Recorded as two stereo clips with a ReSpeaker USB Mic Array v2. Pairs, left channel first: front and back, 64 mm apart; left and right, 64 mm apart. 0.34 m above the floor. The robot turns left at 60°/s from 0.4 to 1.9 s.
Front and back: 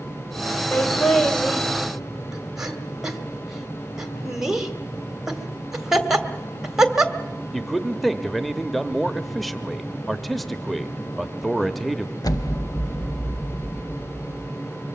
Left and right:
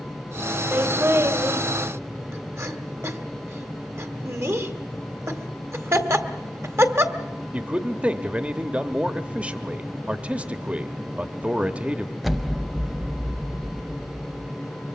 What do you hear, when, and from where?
0.7 s laughter: 30° right, 1.9 m; by 7.1 s 100° right, 1.9 m
7.5 s a man speaking: 90° right, 0.8 m
12.2 s an explosion: straight ahead, 0.6 m